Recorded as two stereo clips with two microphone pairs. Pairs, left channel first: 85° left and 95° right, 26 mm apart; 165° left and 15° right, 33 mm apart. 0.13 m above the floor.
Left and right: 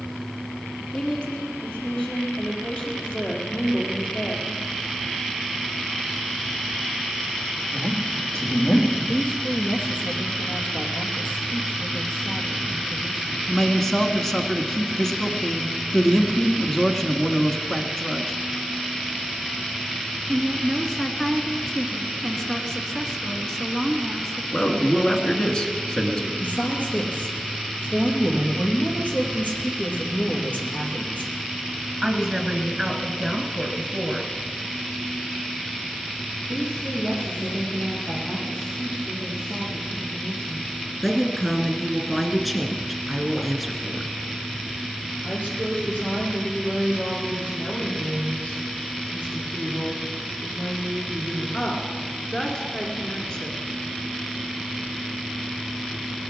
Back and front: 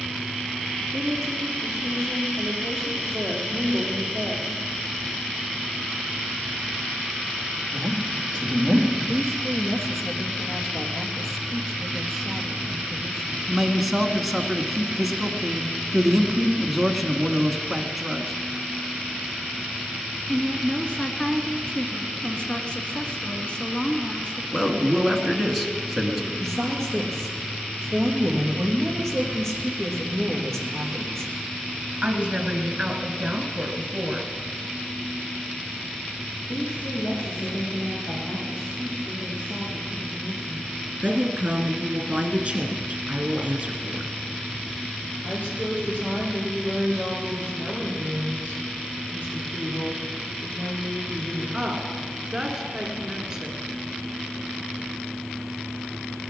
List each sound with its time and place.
0.9 s a woman speaking: 60° left, 4 m
7.7 s a woman speaking: 75° left, 3 m
9.1 s a woman speaking: 85° left, 2 m
13.5 s a man speaking: 70° left, 1.0 m
20.3 s a woman speaking: 150° left, 1.4 m
24.5 s a man speaking: 85° left, 1.6 m
26.4 s a woman speaking: 90° left, 3.5 m
32.0 s a woman speaking: 30° right, 1.4 m
36.5 s a woman speaking: 150° left, 4.5 m
41.0 s a woman speaking: straight ahead, 1.9 m
45.2 s a woman speaking: 125° left, 5.5 m
51.5 s a woman speaking: 45° left, 1.7 m